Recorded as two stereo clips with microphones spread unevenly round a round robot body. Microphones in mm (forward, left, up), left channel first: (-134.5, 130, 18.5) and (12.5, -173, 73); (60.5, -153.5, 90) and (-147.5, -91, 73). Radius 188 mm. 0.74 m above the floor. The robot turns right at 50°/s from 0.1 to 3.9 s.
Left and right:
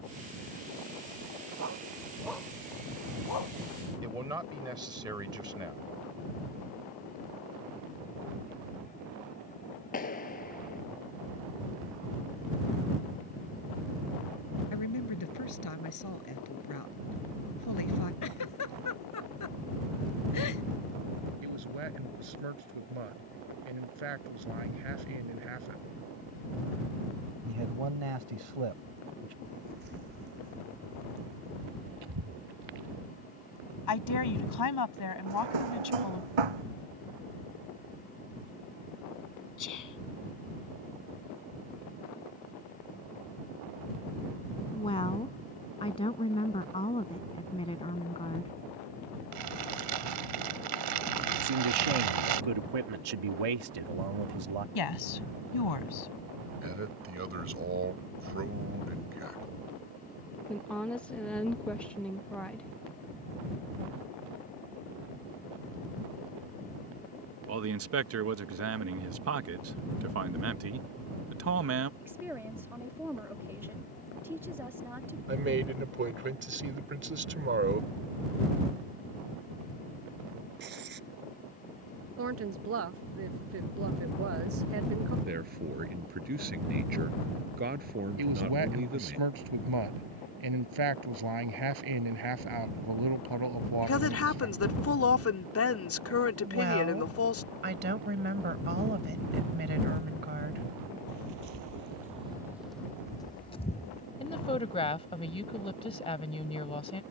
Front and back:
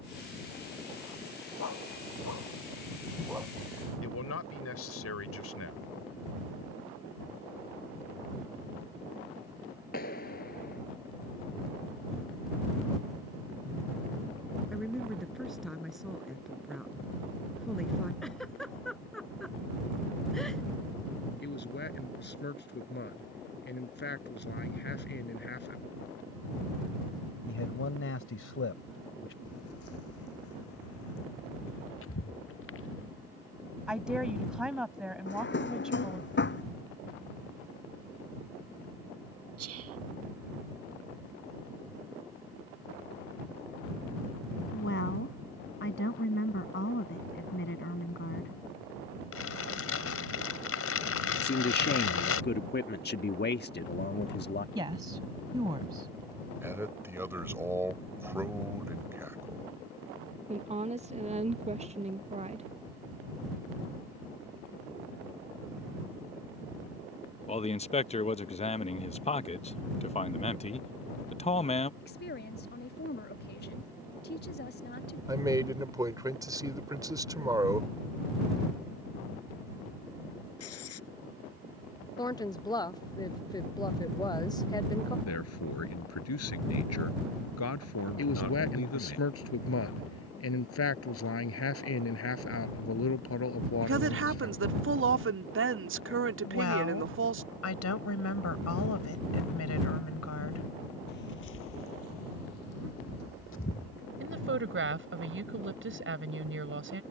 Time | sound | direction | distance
1.6 | a dog barking | 10° right | ?
4.0 | a man speaking | 15° left | ?
9.9 | a clap | 45° left | ?
14.7 | a woman speaking | 75° left | ?
18.2 | a giggle | 70° left | ?
21.4 | a man speaking | 55° right | ?
27.5 | a man speaking | 35° right | ?
29.4 | footsteps | 5° left | ?
33.9 | a woman speaking | 75° left | ?
35.3 | a drawer | 50° right | ?
39.6 | whispering | 145° left | ?
44.7 | a woman speaking | 40° left | ?
49.3 | crumpling | 30° right | ?
51.4 | a man speaking | 60° right | ?
54.8 | a woman speaking | 85° left | ?
56.6 | a man speaking | 115° right | ?
60.5 | a woman speaking | 170° right | ?
67.5 | a man speaking | 60° right | ?
72.0 | a woman speaking | 25° left | ?
75.3 | a man speaking | 125° right | ?
80.6 | writing | straight ahead | ?
82.2 | a woman speaking | 85° right | ?
85.3 | a man speaking | 5° left | ?
88.2 | a man speaking | 25° right | ?
93.8 | a woman speaking | 155° left | ?
96.4 | a woman speaking | straight ahead | ?
101.1 | footsteps | 45° right | ?
104.2 | a woman speaking | 170° right | ?